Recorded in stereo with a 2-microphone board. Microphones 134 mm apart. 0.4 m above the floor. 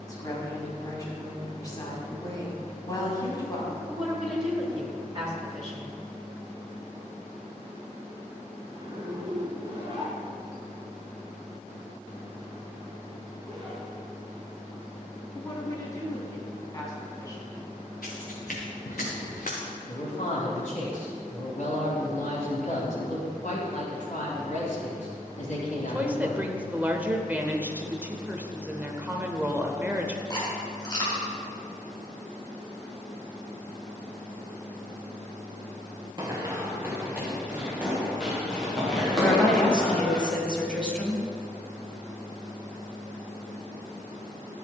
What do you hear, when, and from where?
0.1 s a woman speaking: 25° left (ahead or behind), 3 m
3.9 s a woman speaking: 35° right (ahead or behind), 2 m
8.7 s a zipper: 30° right (ahead or behind), 4 m
15.3 s a woman speaking: 25° left (ahead or behind), 3 m
18.0 s footsteps: 85° left, 3 m; by 19.6 s 70° left (ahead or behind), 2.5 m
19.9 s a man speaking: 65° left (ahead or behind), 3.5 m
25.9 s a woman speaking: 10° right (ahead or behind), 1.0 m
30.3 s chewing: 30° left (ahead or behind), 3 m
36.2 s running footsteps: 30° right (ahead or behind), 1.8 m; by 40.2 s centre (ahead or behind), 7.5 m
39.2 s a woman speaking: 5° left (ahead or behind), 2 m